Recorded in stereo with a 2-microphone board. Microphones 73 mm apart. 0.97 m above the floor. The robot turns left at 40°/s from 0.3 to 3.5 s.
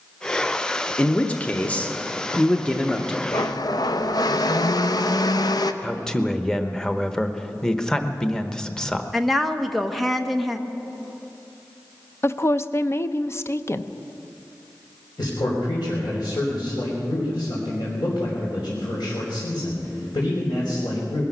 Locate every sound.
1.0 s a man speaking: 15° left (ahead or behind), 0.8 m; by 3.2 s 10° left (ahead or behind), 0.8 m
3.3 s a blender: 60° left (ahead or behind), 0.6 m; by 5.7 s 65° left (ahead or behind), 0.6 m
5.8 s a man speaking: 10° left (ahead or behind), 0.9 m
9.1 s a woman speaking: centre (ahead or behind), 0.9 m
12.2 s a woman speaking: 35° left (ahead or behind), 0.5 m
15.2 s a man speaking: 80° left, 4 m